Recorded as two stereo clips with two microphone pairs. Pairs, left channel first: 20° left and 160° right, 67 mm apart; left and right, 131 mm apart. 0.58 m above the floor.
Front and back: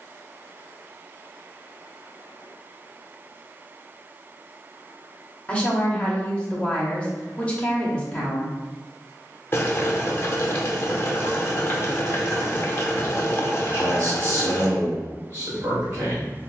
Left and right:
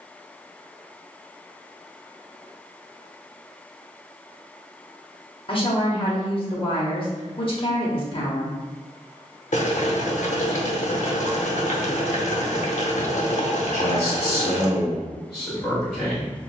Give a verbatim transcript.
I shall learn how to use the wires, which carry this power. "Just so," said Barbicane.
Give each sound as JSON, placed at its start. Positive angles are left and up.
{"t": 5.5, "sound": "a woman speaking", "azimuth_deg": 80, "distance_m": 0.9}
{"t": 9.5, "sound": "boiling", "azimuth_deg": 70, "distance_m": 0.6}
{"t": 13.7, "sound": "a man speaking", "azimuth_deg": 145, "distance_m": 1.7}